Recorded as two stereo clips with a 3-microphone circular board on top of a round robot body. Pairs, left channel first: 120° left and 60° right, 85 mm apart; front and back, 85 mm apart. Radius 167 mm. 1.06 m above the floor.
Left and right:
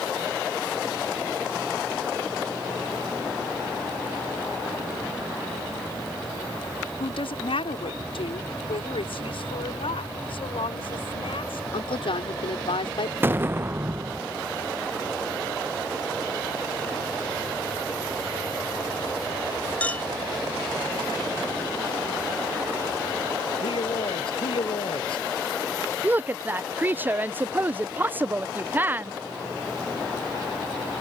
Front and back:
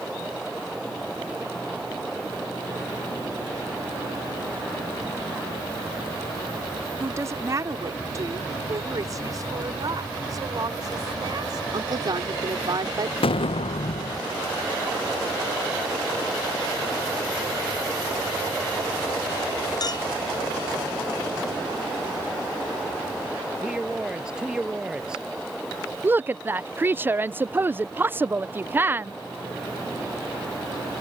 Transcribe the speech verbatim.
It doesn't matter what you do, whether it's useful or not, so long as it's fast. Uncle John has been advised by people. Look at that creature and suppose it possible if you can.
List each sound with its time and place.
7.0 s a woman speaking: 120° left; by 11.6 s 135° left
11.7 s a woman speaking: 135° left
13.2 s an explosion: 5° left
19.8 s a clink: 45° left
23.6 s a man speaking: 100° left
26.0 s a woman speaking: 120° right